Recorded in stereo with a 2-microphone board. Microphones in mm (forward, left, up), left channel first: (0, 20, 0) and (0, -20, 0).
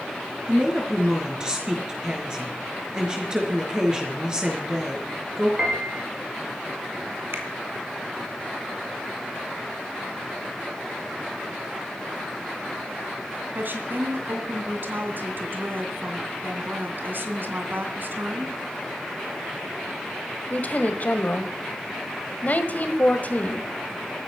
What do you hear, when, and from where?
0.5 s a woman speaking: 20° right (ahead or behind), 4.5 m
5.6 s a piano: 15° right (ahead or behind), 7 m
7.3 s a finger snap: 70° right (ahead or behind), 3 m
13.6 s a woman speaking: 55° right (ahead or behind), 2.5 m
20.5 s a woman speaking: 45° left (ahead or behind), 1.8 m